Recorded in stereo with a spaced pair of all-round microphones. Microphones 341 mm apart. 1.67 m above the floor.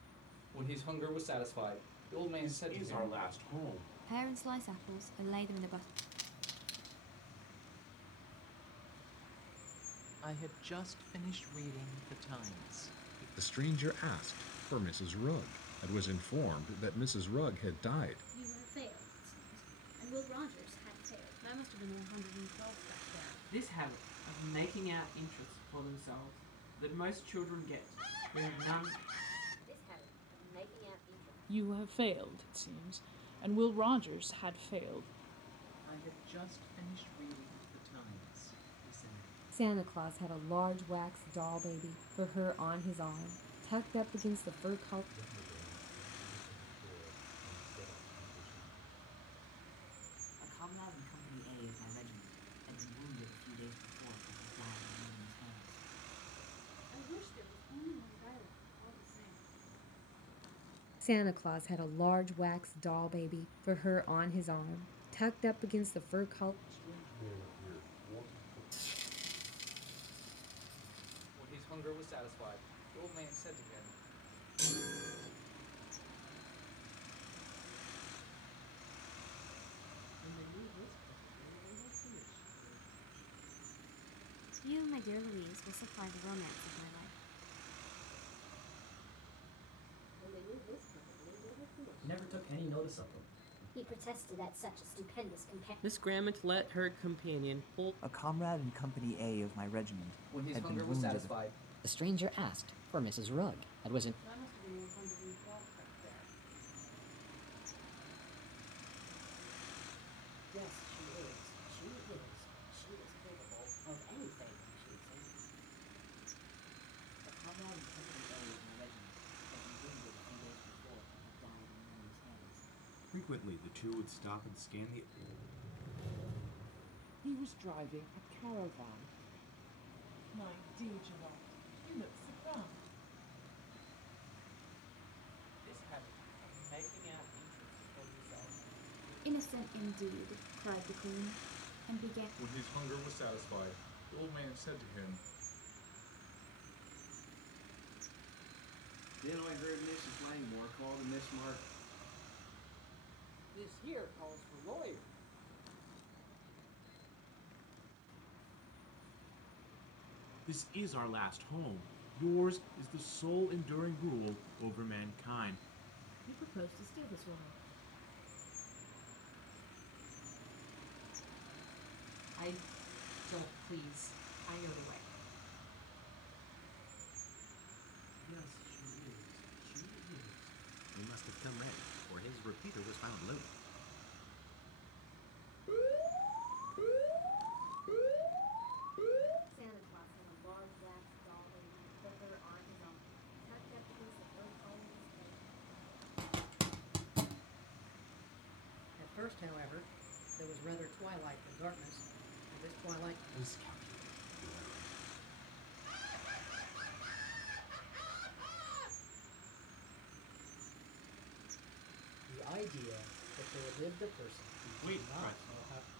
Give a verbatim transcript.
When his hunger was satisfied, the old man said to him, "This is our last home." Pare and slice apples and lay them in the butter. I had just finished reading the Times. The stranger asked for Missus Rugg and was informed that Missus Rugg had died. You have failed, and Will Rogers had failed. That must have been one hundred twelve back there. This habit of making out interests for themselves that most children get who have none. This habit of making out interests. You have failed, it seems, and Will Rogers had failed. I had just finished reading the Times, he said. Santa Claus had a large wax doll baby for her on his arm, tucked up against the fur coat. A comrade in Company A of my regiment had been wounded a few days before from the fly in the enemy's hands. I wish there was only one dialogue, all the same. Santa Claus had a large wax doll baby for her on his arm, tucked up against the fur coat. When his hunger was satisfied, the old man said to him, "You, my dear Louise, will supply the romance of my life." Never took any notice of them. He protested at such a stupendous companion. Miss Grammont let her companion pull. A comrade in Company A of my regiment. When his hunger was satisfied, the stranger asked for Missus Rugg and was in. That must have been one hundred twelve back there. Yes, she is. She is. She is capable of anything, she said. A comrade in Company A of my regiment had been wounded a few days before and had died in the enemy's hands. Frequently, the two would stop and scan the. He was driving a caravan. My dear Gerard, you look so brown. This habit of making out interests for themselves. Innocent indeed, cried the Queen, and began. When his hunger was satisfied, the old man said to him, "Then I heard Missus Langmore call to Miss Margaret. This here calls for lawyer." "This is our last home. Yours is the sole enduring rule over mankind." "You propose to steal this woman." "I don't, please. I know the way." "Yes, she is. She is." He must have come ready, for his repeater was found loaded. Santa Claus had a large wax doll baby for her on his arm, tucked up against the fur coat of his face. At first, however, there was rather twilight than darkness, and this twilight was calculated. The idea that there lived a person who did Wait, not know how.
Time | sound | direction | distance
0.5 | a man speaking | 20° right (ahead or behind) | 2.5 m
2.4 | a man speaking | 10° left (ahead or behind) | 4.5 m
4.1 | a woman speaking | 65° right (ahead or behind) | 0.6 m
6.0 | a pop | 85° left | 1.8 m
10.2 | a woman speaking | centre (ahead or behind) | 0.9 m
13.4 | a man speaking | 35° left (ahead or behind) | 0.6 m
18.3 | a woman speaking | 30° right (ahead or behind) | 3 m
21.4 | a woman speaking | 40° right (ahead or behind) | 0.9 m
23.5 | a woman speaking | 80° left | 1.9 m
28.0 | laughter | 70° left (ahead or behind) | 1.1 m
29.7 | a woman speaking | centre (ahead or behind) | 6.5 m
31.5 | a woman speaking | 15° right (ahead or behind) | 0.5 m
35.9 | a woman speaking | 30° left (ahead or behind) | 2.5 m
39.5 | a woman speaking | 15° right (ahead or behind) | 0.6 m
45.1 | a man speaking | centre (ahead or behind) | 6.5 m
50.4 | a man speaking | 75° left (ahead or behind) | 2.5 m
56.9 | a woman speaking | 25° left (ahead or behind) | 4 m
61.0 | a woman speaking | 25° left (ahead or behind) | 0.5 m
66.6 | a man speaking | centre (ahead or behind) | 5.5 m
68.7 | frying | 35° left (ahead or behind) | 1.0 m
71.4 | a man speaking | centre (ahead or behind) | 4.5 m
74.6 | a chime | 30° right (ahead or behind) | 1.7 m
80.2 | a woman speaking | 75° left (ahead or behind) | 1.8 m
84.6 | a woman speaking | 65° left (ahead or behind) | 0.5 m
90.2 | a woman speaking | 25° right (ahead or behind) | 4 m
92.0 | a man speaking | 35° left (ahead or behind) | 3 m
93.8 | a woman speaking | 5° left (ahead or behind) | 5 m
95.8 | a man speaking | 40° right (ahead or behind) | 0.5 m
98.0 | a man speaking | 10° left (ahead or behind) | 0.5 m
100.3 | a man speaking | 10° left (ahead or behind) | 4 m
101.8 | a man speaking | 15° right (ahead or behind) | 0.6 m
104.2 | a woman speaking | 5° left (ahead or behind) | 3.5 m
110.5 | a woman speaking | 10° right (ahead or behind) | 4 m
117.2 | a man speaking | 25° right (ahead or behind) | 4.5 m
123.1 | a man speaking | 65° left (ahead or behind) | 1.3 m
125.2 | a whoosh | centre (ahead or behind) | 6 m
127.2 | a woman speaking | 20° right (ahead or behind) | 0.6 m
130.3 | a woman speaking | 15° right (ahead or behind) | 6 m
135.6 | a woman speaking | 5° right (ahead or behind) | 6.5 m
139.2 | a woman speaking | 45° right (ahead or behind) | 1.1 m
142.4 | a man speaking | 45° left (ahead or behind) | 1.6 m
149.2 | a man speaking | 45° left (ahead or behind) | 2.5 m
153.6 | a woman speaking | 15° right (ahead or behind) | 1.6 m
160.5 | a man speaking | 45° left (ahead or behind) | 1.4 m
166.3 | a woman speaking | 45° left (ahead or behind) | 1.3 m
172.4 | a woman speaking | 65° left (ahead or behind) | 2.5 m
178.2 | a woman speaking | 45° left (ahead or behind) | 3 m
180.9 | a man speaking | 55° left (ahead or behind) | 0.8 m
185.7 | an alarm | 35° left (ahead or behind) | 2.5 m
189.5 | a woman speaking | 15° left (ahead or behind) | 4.5 m
196.2 | a zipper | 15° right (ahead or behind) | 1.4 m
199.0 | a man speaking | 30° right (ahead or behind) | 1.8 m
203.3 | a man speaking | 15° left (ahead or behind) | 4.5 m
205.8 | laughter | 25° right (ahead or behind) | 3 m
212.3 | a man speaking | 25° right (ahead or behind) | 1.9 m
214.8 | a man speaking | 75° left (ahead or behind) | 2 m